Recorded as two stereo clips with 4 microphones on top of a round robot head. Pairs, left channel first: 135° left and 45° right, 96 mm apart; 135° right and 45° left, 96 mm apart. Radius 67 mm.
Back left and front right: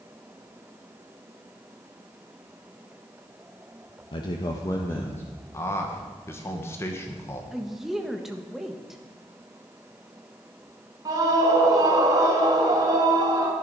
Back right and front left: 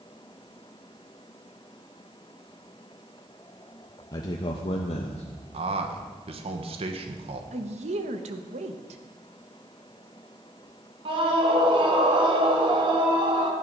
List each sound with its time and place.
4.1 s a man speaking: 175° left, 1.1 m; by 5.2 s 155° right, 1.6 m
5.5 s a man speaking: 70° left, 1.5 m
7.5 s a woman speaking: 40° left, 1.4 m
11.1 s a scream: 10° left, 3 m